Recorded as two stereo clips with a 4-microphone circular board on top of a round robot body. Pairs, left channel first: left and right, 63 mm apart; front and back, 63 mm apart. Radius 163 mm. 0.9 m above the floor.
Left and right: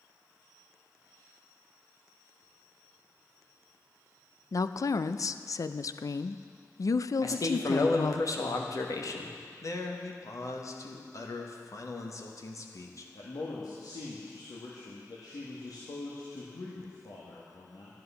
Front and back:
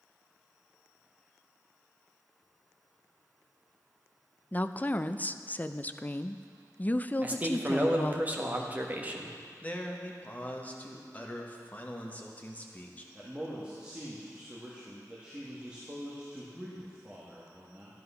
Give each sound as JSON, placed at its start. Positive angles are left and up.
{"t": 4.5, "sound": "a woman speaking", "azimuth_deg": 65, "distance_m": 0.6}
{"t": 7.2, "sound": "a man speaking", "azimuth_deg": 115, "distance_m": 1.6}
{"t": 9.6, "sound": "a man speaking", "azimuth_deg": 65, "distance_m": 1.8}
{"t": 13.2, "sound": "a man speaking", "azimuth_deg": 105, "distance_m": 1.9}